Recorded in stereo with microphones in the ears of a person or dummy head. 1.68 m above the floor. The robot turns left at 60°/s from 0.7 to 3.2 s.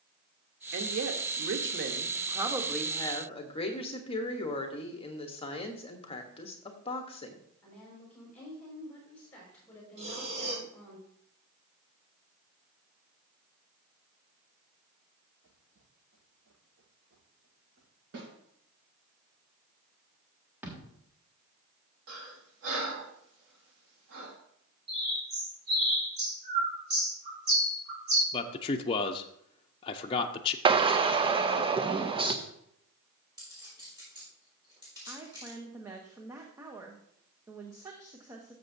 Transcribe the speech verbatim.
And yet, rich men probably have a greater superiority in the science and practice of boxing. But the truth was, I forgot the. Ch- I planned the match from that hour, and when such success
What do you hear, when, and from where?
0.7 s a woman speaking: 60° right, 1.2 m; by 7.4 s 150° left, 1.2 m
7.6 s a woman speaking: 10° left (ahead or behind), 5 m
10.0 s breathing: 30° right (ahead or behind), 1.6 m
15.4 s footsteps: 55° right (ahead or behind), 5.5 m; by 17.9 s 65° right (ahead or behind), 7 m
18.1 s a snare drum: 65° right (ahead or behind), 3.5 m
20.6 s a thud: 10° right (ahead or behind), 2 m
22.1 s breathing: 75° right (ahead or behind), 2.5 m
24.9 s a bird: 55° right (ahead or behind), 3 m
28.3 s a man speaking: 30° left (ahead or behind), 0.5 m
30.6 s a drill: 25° right (ahead or behind), 0.6 m
33.4 s a clink: 20° right (ahead or behind), 5.5 m
35.1 s a woman speaking: 10° right (ahead or behind), 0.9 m